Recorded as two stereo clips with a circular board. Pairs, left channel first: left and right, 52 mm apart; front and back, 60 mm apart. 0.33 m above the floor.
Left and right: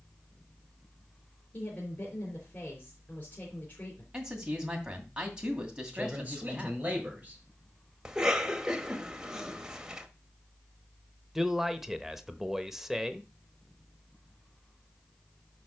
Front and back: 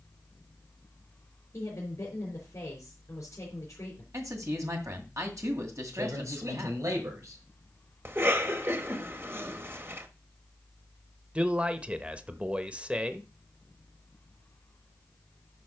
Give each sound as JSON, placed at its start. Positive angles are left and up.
{"t": 1.5, "sound": "a woman speaking", "azimuth_deg": 35, "distance_m": 4.5}
{"t": 4.1, "sound": "a man speaking", "azimuth_deg": -160, "distance_m": 2.0}
{"t": 5.9, "sound": "a man speaking", "azimuth_deg": -155, "distance_m": 5.0}
{"t": 8.1, "sound": "a cough", "azimuth_deg": -160, "distance_m": 1.3}
{"t": 11.3, "sound": "a man speaking", "azimuth_deg": -155, "distance_m": 0.8}